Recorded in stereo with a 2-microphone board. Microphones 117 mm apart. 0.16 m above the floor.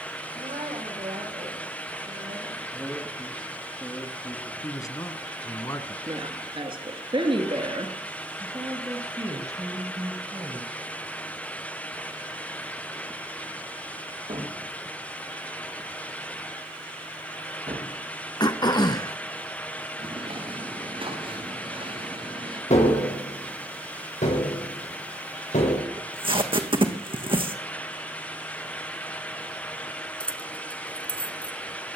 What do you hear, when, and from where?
0.3 s a woman speaking: 65° right (ahead or behind), 7 m
2.7 s a man speaking: 10° left (ahead or behind), 2.0 m
4.6 s a man speaking: 30° left (ahead or behind), 1.1 m
6.1 s a woman speaking: 50° right (ahead or behind), 2.5 m
8.4 s a woman speaking: 35° right (ahead or behind), 2.5 m
14.3 s a cupboard door: 75° right (ahead or behind), 6 m
18.4 s throat clearing: 40° left (ahead or behind), 0.7 m
20.0 s footsteps: 50° right (ahead or behind), 5.5 m; by 22.6 s 55° right (ahead or behind), 4.5 m
22.7 s tapping: 85° left, 4 m
26.0 s tape being pulled: 50° right (ahead or behind), 1.6 m
30.2 s keys jangling: 10° left (ahead or behind), 1.2 m